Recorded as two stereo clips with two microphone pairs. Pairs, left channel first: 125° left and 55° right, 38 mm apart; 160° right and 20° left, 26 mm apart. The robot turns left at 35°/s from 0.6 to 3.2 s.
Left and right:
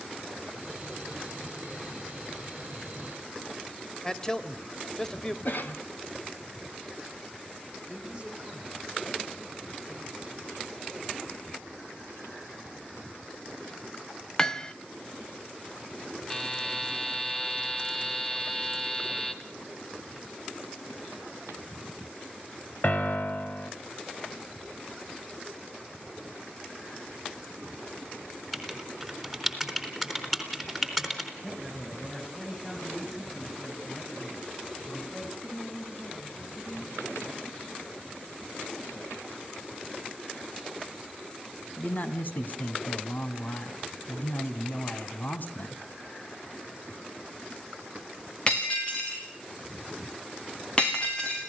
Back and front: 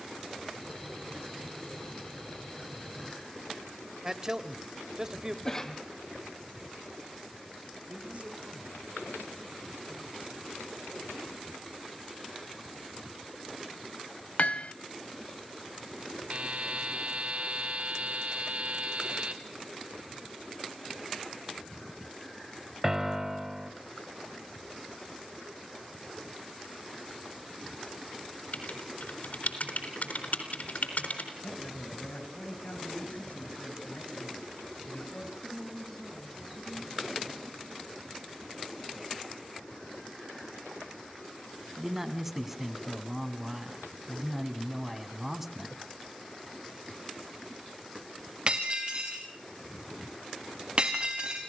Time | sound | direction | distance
4.0 | a man speaking | 65° left | 1.1 m
5.5 | a cough | 130° left | 2 m
7.9 | a man speaking | 5° left | 3.5 m
14.4 | hammering | 175° right | 0.9 m
16.3 | a buzzer | 45° left | 1.2 m
22.8 | a piano | 85° left | 1.7 m
28.5 | writing | 155° right | 4 m
31.4 | a man speaking | 155° right | 6.5 m
35.4 | a woman speaking | 130° left | 5 m
41.8 | a man speaking | 95° left | 2 m
48.5 | breaking glass | 60° left | 4.5 m